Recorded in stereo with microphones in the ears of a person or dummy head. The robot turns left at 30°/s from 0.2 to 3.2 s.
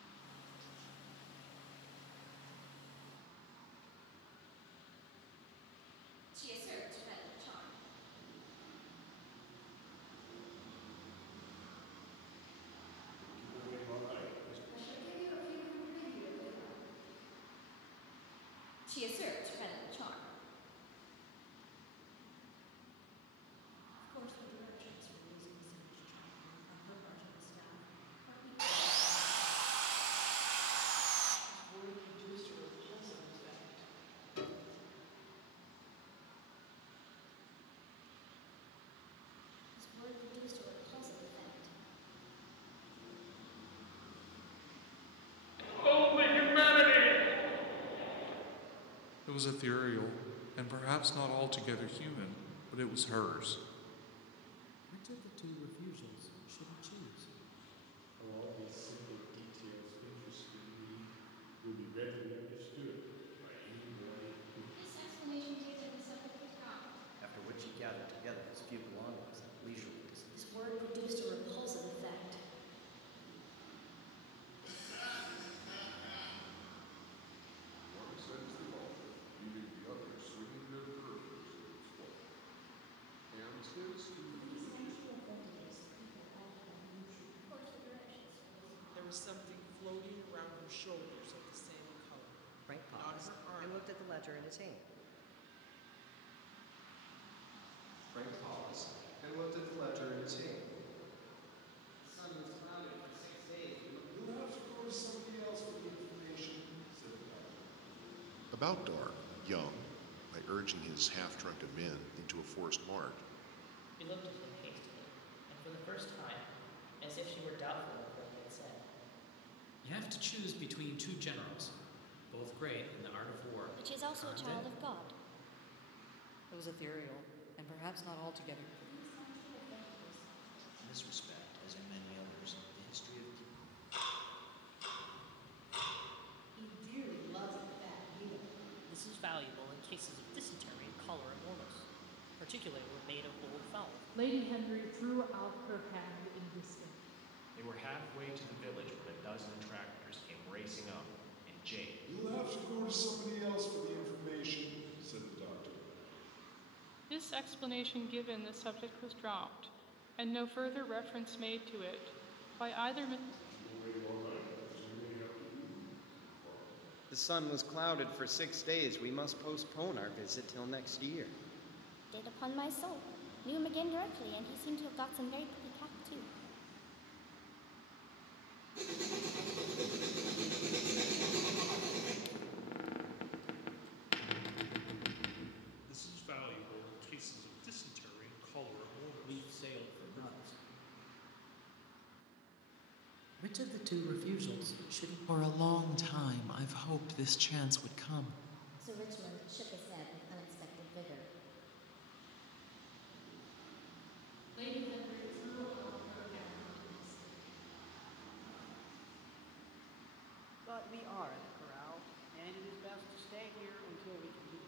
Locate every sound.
6.3 s a woman speaking: 50° right (ahead or behind), 4 m
13.2 s a man speaking: 35° right (ahead or behind), 4 m
14.7 s a woman speaking: 85° left, 4.5 m
18.9 s a woman speaking: 35° left (ahead or behind), 1.0 m
24.0 s a woman speaking: 75° left (ahead or behind), 2.5 m
28.6 s sawing: 70° right (ahead or behind), 1.2 m
31.5 s a woman speaking: centre (ahead or behind), 6 m
34.4 s a piano: 70° left (ahead or behind), 0.7 m
39.8 s a woman speaking: 80° right, 3 m
45.6 s a shout: 60° left (ahead or behind), 2.5 m
49.3 s a woman speaking: 60° left (ahead or behind), 0.7 m
54.9 s a man speaking: 75° left (ahead or behind), 0.8 m
58.2 s a man speaking: 80° right, 1.5 m
64.8 s a woman speaking: 85° right, 1.7 m
67.2 s a man speaking: 60° right (ahead or behind), 1.4 m
70.3 s a woman speaking: 75° right (ahead or behind), 3 m
74.6 s laughter: 55° left (ahead or behind), 4.5 m
77.9 s a man speaking: 25° right (ahead or behind), 1.6 m
84.3 s a woman speaking: 55° right (ahead or behind), 2.0 m
87.3 s a woman speaking: 10° right (ahead or behind), 5 m
89.0 s a woman speaking: 55° right (ahead or behind), 1.3 m
92.7 s a man speaking: 55° right (ahead or behind), 0.5 m
98.1 s a man speaking: 85° right, 3.5 m
102.0 s a man speaking: 60° left (ahead or behind), 2.0 m
104.1 s a man speaking: 55° right (ahead or behind), 4.5 m
108.5 s a man speaking: 75° right (ahead or behind), 0.7 m
114.0 s a man speaking: 35° left (ahead or behind), 2.5 m
119.8 s a man speaking: 60° left (ahead or behind), 1.3 m
123.8 s a woman speaking: 30° right (ahead or behind), 0.8 m
126.5 s a woman speaking: 20° left (ahead or behind), 0.9 m
128.8 s a woman speaking: 15° left (ahead or behind), 1.9 m
130.8 s a man speaking: 55° left (ahead or behind), 1.8 m
133.5 s ticking: 50° left (ahead or behind), 2.5 m
136.6 s a woman speaking: 35° right (ahead or behind), 4.5 m
138.9 s a man speaking: 30° right (ahead or behind), 0.6 m
144.2 s a woman speaking: 55° right (ahead or behind), 0.7 m
147.6 s a man speaking: 5° right (ahead or behind), 1.9 m
152.1 s a man speaking: 50° right (ahead or behind), 3.5 m
157.1 s a woman speaking: centre (ahead or behind), 0.6 m
163.3 s a man speaking: 45° left (ahead or behind), 3.5 m
167.1 s a man speaking: 15° left (ahead or behind), 0.6 m
172.1 s a woman speaking: 20° left (ahead or behind), 0.7 m
178.8 s writing: 10° right (ahead or behind), 1.8 m
182.2 s a squeak: 35° left (ahead or behind), 0.7 m
185.9 s a man speaking: 50° left (ahead or behind), 0.9 m
189.2 s a man speaking: 50° left (ahead or behind), 1.1 m
193.4 s a man speaking: 70° right (ahead or behind), 1.1 m
195.3 s a woman speaking: 80° left, 0.6 m
198.8 s a woman speaking: 15° right (ahead or behind), 0.9 m
204.5 s a woman speaking: 40° left (ahead or behind), 6 m
210.6 s a man speaking: 10° right (ahead or behind), 1.0 m